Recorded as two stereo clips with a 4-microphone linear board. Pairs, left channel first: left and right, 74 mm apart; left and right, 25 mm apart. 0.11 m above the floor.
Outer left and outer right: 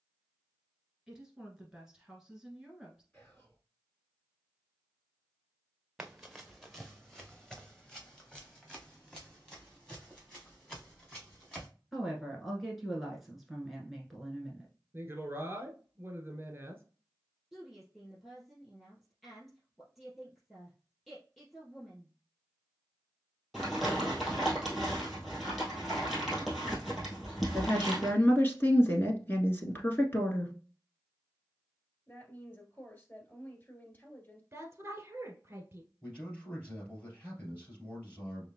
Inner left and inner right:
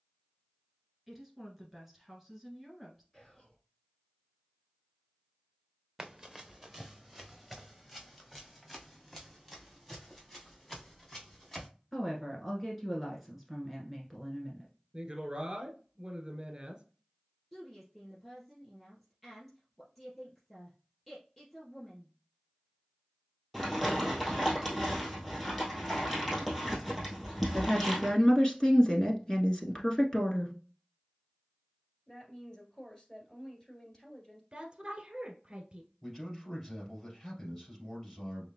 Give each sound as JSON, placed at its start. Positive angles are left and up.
{"t": 1.1, "sound": "a woman speaking", "side_deg": -5, "distance_m": 1.4}
{"t": 3.1, "sound": "whispering", "side_deg": 15, "distance_m": 2.0}
{"t": 6.0, "sound": "running footsteps", "side_deg": -10, "distance_m": 0.7}
{"t": 11.9, "sound": "a woman speaking", "side_deg": 0, "distance_m": 1.2}
{"t": 14.9, "sound": "a woman speaking", "side_deg": -30, "distance_m": 1.3}
{"t": 17.5, "sound": "a woman speaking", "side_deg": 5, "distance_m": 2.5}
{"t": 23.5, "sound": "crumpling", "side_deg": 5, "distance_m": 2.5}
{"t": 27.5, "sound": "a woman speaking", "side_deg": 25, "distance_m": 1.1}
{"t": 32.1, "sound": "a woman speaking", "side_deg": 25, "distance_m": 1.7}
{"t": 34.5, "sound": "a woman speaking", "side_deg": -30, "distance_m": 1.4}
{"t": 36.0, "sound": "a man speaking", "side_deg": 15, "distance_m": 2.5}